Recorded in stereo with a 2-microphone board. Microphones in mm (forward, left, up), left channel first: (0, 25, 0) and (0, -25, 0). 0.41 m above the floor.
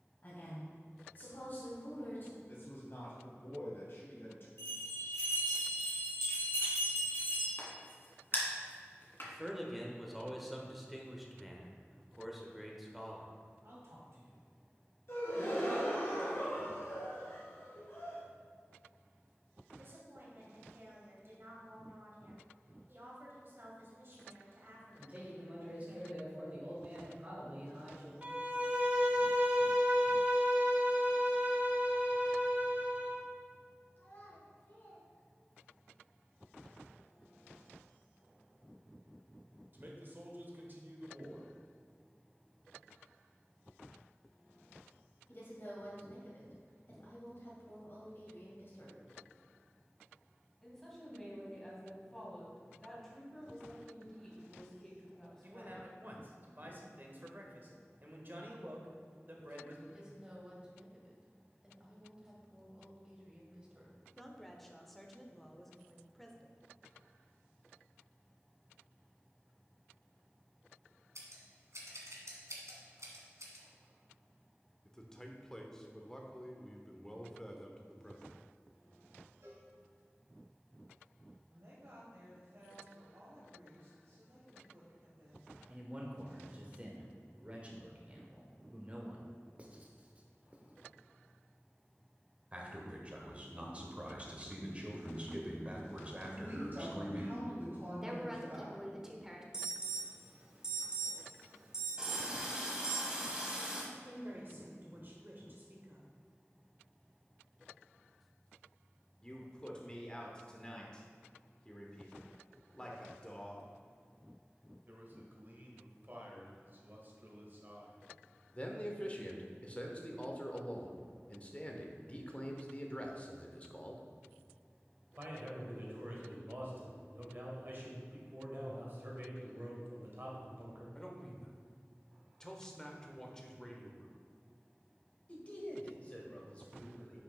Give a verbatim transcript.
Again, suppose the ruler... This was not a boy that she had... Ferligan was always some distinguished man, of course a great scholar. I'll talk to you. Disappointment and failure did not long on him. He offered himself as a missionary to Africa. Taking him under his care, therefore, the old man would probably not. Make the soldiers continue the war. He doesn't know what to think of it, and I won't have poor old Adrian disturbed. In such a melee as that followed, that trooper was like indeed to escape without. He went out at once to buy some things for breakfast, and when Johnny awoke, the bread was. He doesn't know what to think of it, and I won't have poor old Adrian disturbed. John Bradshaw, Sergeant-at-Law, was appointed president. It's a tight place, but luckily we've been well fed up to the present. When they got there, the fellows were all agreed, so they could put them in. And in one corner is a thin, wretched-looking animal, who no one. After which I was not surprised to see the children skipping backwards after her, screaming. There were other people in the two-parent. Very soon to what she wished to speak of. You put me out tonight, he repeated, like a dog. There was a gleam of fire in his lustreless eye. Then the officiant ascends the altar alone, and standing, declaims the address, as it is called. If I had ever been a tourist in Boston, no doubt I should before now have surveyed the room from the top of the bunker. I don't mean that. Tell Snap to watch his radio room. He did, said Ruggles brutally.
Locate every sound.
0.2 s a woman speaking: 50° left (ahead or behind), 2.5 m
2.5 s a man speaking: 50° left (ahead or behind), 3 m
4.6 s a bell: 70° left (ahead or behind), 3 m
7.6 s a crack: 50° left (ahead or behind), 1.9 m
9.2 s a man speaking: 5° right (ahead or behind), 1.3 m
13.6 s a man speaking: 65° right (ahead or behind), 2 m
15.1 s a gasp: 55° left (ahead or behind), 2.5 m
19.8 s a woman speaking: 55° right (ahead or behind), 2.5 m
25.0 s a man speaking: 35° right (ahead or behind), 1.8 m
28.2 s a violin: 35° right (ahead or behind), 1.4 m
34.0 s a child speaking: 45° left (ahead or behind), 3 m
39.7 s a man speaking: 45° right (ahead or behind), 1.5 m
45.3 s a woman speaking: 50° left (ahead or behind), 2 m
50.6 s a woman speaking: 10° left (ahead or behind), 2.5 m
55.4 s a man speaking: 45° right (ahead or behind), 1.4 m
59.9 s a woman speaking: 20° right (ahead or behind), 2 m
64.2 s a woman speaking: centre (ahead or behind), 0.9 m
71.2 s scissors: 80° right, 1.5 m
74.8 s a man speaking: 10° left (ahead or behind), 0.9 m
79.4 s a cowbell: 70° right (ahead or behind), 3 m
81.5 s a woman speaking: 60° right (ahead or behind), 1.9 m
85.7 s a man speaking: 30° right (ahead or behind), 1.5 m
89.6 s writing: 30° right (ahead or behind), 1.0 m
92.5 s a man speaking: 25° right (ahead or behind), 1.4 m
96.3 s a woman speaking: 40° right (ahead or behind), 2.5 m
98.0 s a woman speaking: 10° right (ahead or behind), 1.1 m
99.5 s an alarm: 20° right (ahead or behind), 1.8 m
102.0 s a running tap: 20° right (ahead or behind), 1.9 m
103.9 s a woman speaking: 45° right (ahead or behind), 1.1 m
109.2 s a man speaking: 15° left (ahead or behind), 0.9 m
114.9 s a man speaking: 45° right (ahead or behind), 1.7 m
118.5 s a man speaking: 25° left (ahead or behind), 1.0 m
125.2 s a man speaking: 50° right (ahead or behind), 1.9 m
130.9 s a man speaking: 15° left (ahead or behind), 1.1 m
135.3 s a man speaking: 30° left (ahead or behind), 1.8 m